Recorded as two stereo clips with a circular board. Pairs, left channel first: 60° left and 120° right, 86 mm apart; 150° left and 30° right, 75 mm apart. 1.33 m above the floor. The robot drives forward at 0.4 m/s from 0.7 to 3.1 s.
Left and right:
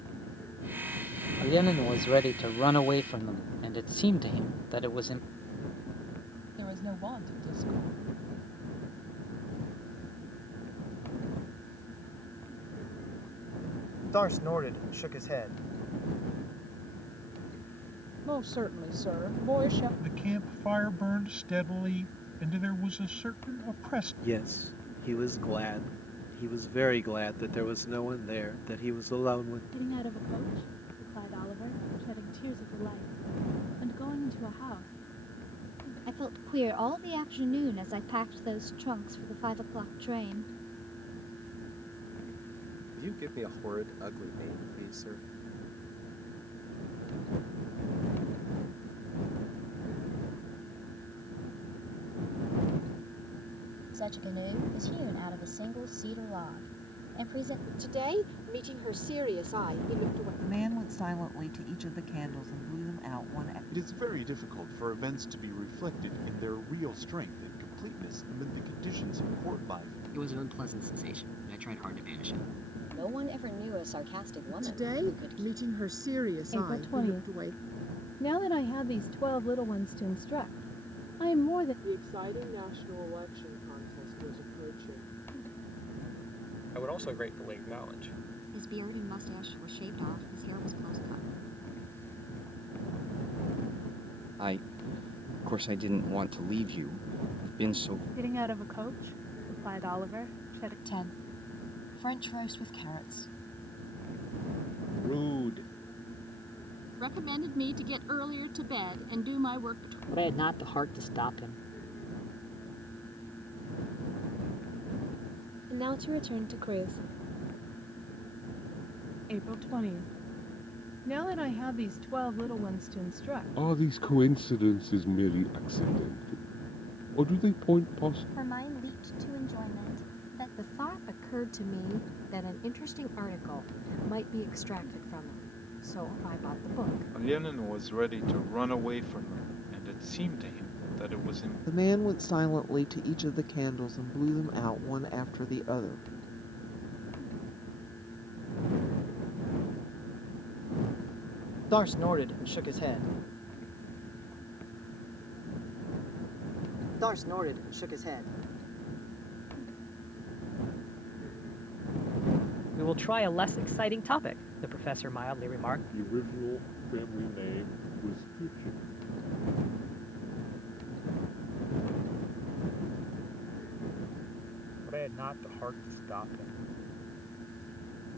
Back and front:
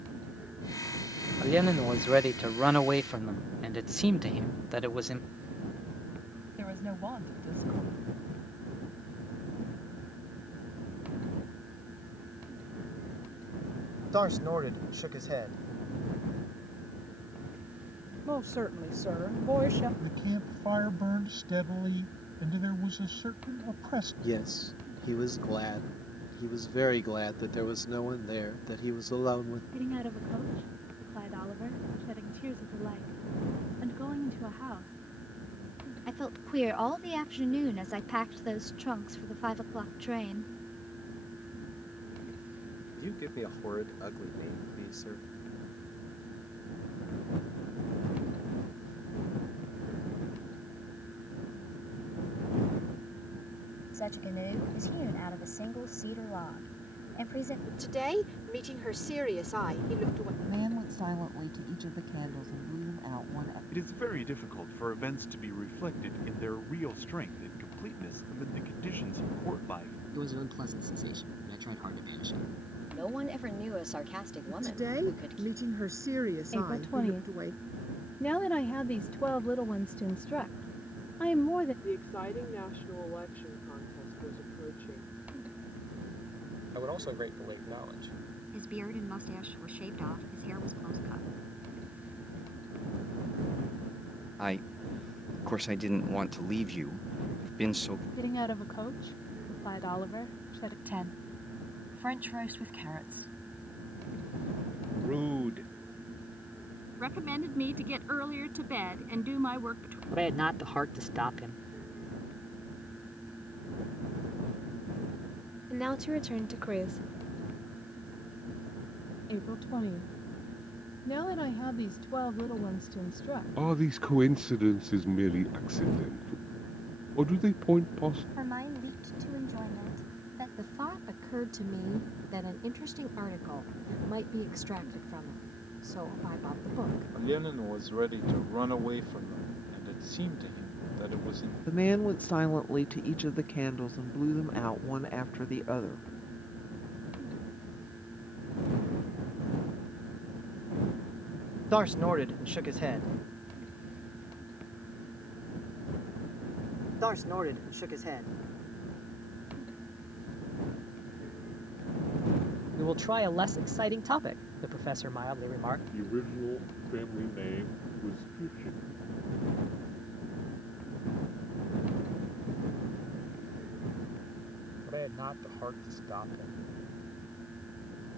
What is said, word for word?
Olenin was ready to run away from them, and it seemed to him that it was impossible. There was no want of discord. Thar snorted and shook his head. Most certainly, sir. Boys shall... The campfire burned steadily, and there was a certain oppressed... Yes, he was glad. He was very glad that there was no one there, that he was alone with... Getting out of a coach, replied Oliver, shedding tears of delight, and going into a house. I felt queer all the afternoon as I packed those trunks for the five o'clock train. Could you give me a horrid, ugly name, please, sir? Such a canoe was hewn out of a single cedar log, and presented. Today, meeting her serious eye, he looked away. The man went silently to each of the candles and blew them out one after. It is very difficult for events to be reflected in their real strength and completeness amid the conditions of court life. It was an unpleasant sensation, and I tried hard to banish it. No one ever knew a sarcastic woman. Today, who could meeting her serious eye, he looked away. Now that I have these twelve little ones to instruct, I am more than... The exciting national election contest was approaching. I would also gratefully acknowledge. His beard and mustache were shaved off, his hair was close cut. I, of course, I didn't want to leave you. I've been so... Getting out of a coach, replied Oliver. Shed a ten. French roast with carrots. Rude. Recommended me to get earlier to bed and do my work between... But I had not the heart to stop him. And now to return to Chris. April twentieth. Now that I have these twelve little ones to instruct... Are these coincidences merely accidental? Or do they point past... Her mind leaped to enjoyment. That the thought occurred to me that an interesting article might be extracted from it. So I bought the book. Olenin was ready to run away from them, and it seemed to him that it was him. The man went silently to each of the candles and blew them out one after the other. Thar snorted and shook his head. Thar snorted and shook his head. We will try a less exciting topic, the professor mildly remarked. The original family name was Fuchsia. But I had not the heart to stop him.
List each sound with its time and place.
1.4 s a man speaking: 35° left; by 5.2 s 55° left
6.6 s a woman speaking: 90° right
14.1 s a man speaking: straight ahead
18.3 s a woman speaking: 80° right
20.0 s a man speaking: 40° right
24.2 s a man speaking: 125° left
29.7 s a woman speaking: 35° left
36.1 s a woman speaking: 115° right
43.0 s a man speaking: 170° right
53.9 s a woman speaking: 155° right
57.7 s a woman speaking: 120° right
60.4 s a woman speaking: 35° right
63.7 s a man speaking: 150° right
70.1 s a man speaking: 45° right
72.9 s a woman speaking: 110° right
74.5 s a woman speaking: 75° right
76.5 s a woman speaking: 80° left
81.8 s a woman speaking: 145° right
86.8 s a man speaking: 15° right
88.5 s a woman speaking: 100° right
94.4 s a man speaking: 120° right
98.2 s a woman speaking: straight behind
100.8 s a woman speaking: 40° left
105.0 s a man speaking: 40° left
107.0 s a woman speaking: 95° right
110.1 s a man speaking: 50° left
115.7 s a woman speaking: 110° right
119.3 s a woman speaking: 160° left
123.6 s a man speaking: 50° left
128.4 s a woman speaking: 15° left
130.6 s a woman speaking: 10° left
137.1 s a man speaking: 25° right
141.7 s a woman speaking: 85° left
151.7 s a man speaking: 45° left
157.0 s a man speaking: 80° right
162.8 s a man speaking: 10° right
165.9 s a man speaking: 90° left
174.8 s a man speaking: 60° right